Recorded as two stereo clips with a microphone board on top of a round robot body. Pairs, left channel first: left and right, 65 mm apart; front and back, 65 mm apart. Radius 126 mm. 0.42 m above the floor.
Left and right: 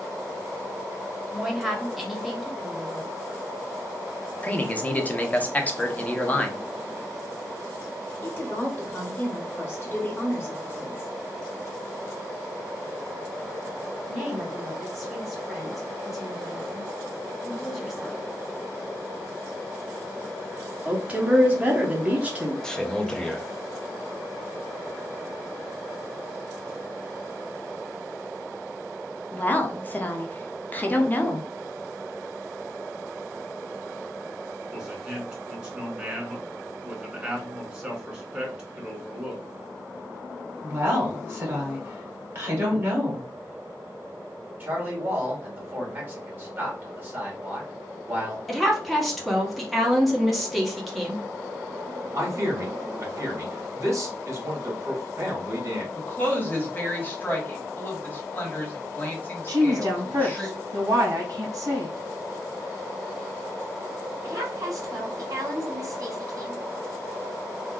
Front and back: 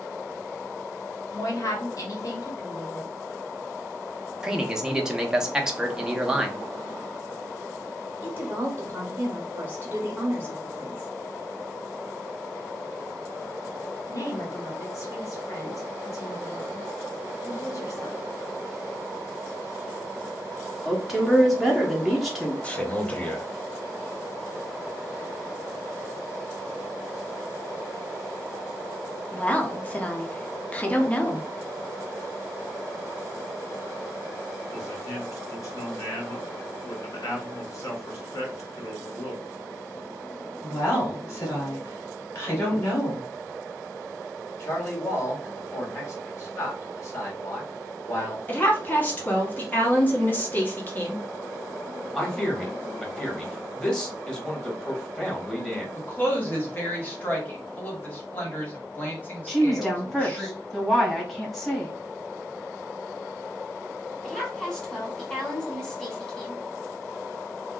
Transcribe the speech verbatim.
Moin haben anything to prove. Training is needed to make us expert in either line. It devolved upon him, of course, to do the honors of the place. Name of the murdered Swing's friend, continued the man. Compose yourself. Oak timber is better than beech timber. Fenodria. Well, said I, I don't know. Was a hint each known man with an atom of self-respect could overlook. Well, said I, I don't know. Charlie Wall and the four Mexicans stopped on the sidewalk while... At half past twelve, the Allens and Miss Stacy came. I fear me, I fear me, this is one of the profoundly damned. The clothes is very striking, full of the splendors of glancing She was down first, though why I can't say. At half past twelve, the Allens and Miss Stacy came.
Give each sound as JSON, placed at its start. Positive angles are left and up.
{"t": 1.3, "sound": "a woman speaking", "azimuth_deg": -5, "distance_m": 1.5}
{"t": 4.4, "sound": "a man speaking", "azimuth_deg": 115, "distance_m": 0.8}
{"t": 8.2, "sound": "a woman speaking", "azimuth_deg": 140, "distance_m": 1.4}
{"t": 14.1, "sound": "a woman speaking", "azimuth_deg": -10, "distance_m": 1.9}
{"t": 20.9, "sound": "a woman speaking", "azimuth_deg": -95, "distance_m": 0.9}
{"t": 22.6, "sound": "a man speaking", "azimuth_deg": 30, "distance_m": 0.9}
{"t": 29.3, "sound": "a woman speaking", "azimuth_deg": 50, "distance_m": 0.9}
{"t": 34.7, "sound": "a man speaking", "azimuth_deg": -15, "distance_m": 2.0}
{"t": 40.6, "sound": "a woman speaking", "azimuth_deg": -40, "distance_m": 2.0}
{"t": 44.6, "sound": "a man speaking", "azimuth_deg": -35, "distance_m": 2.0}
{"t": 48.5, "sound": "a woman speaking", "azimuth_deg": 0, "distance_m": 1.3}
{"t": 52.1, "sound": "a man speaking", "azimuth_deg": -75, "distance_m": 1.8}
{"t": 56.0, "sound": "a woman speaking", "azimuth_deg": 45, "distance_m": 1.6}
{"t": 59.5, "sound": "a woman speaking", "azimuth_deg": -90, "distance_m": 1.4}
{"t": 64.2, "sound": "a woman speaking", "azimuth_deg": -70, "distance_m": 2.5}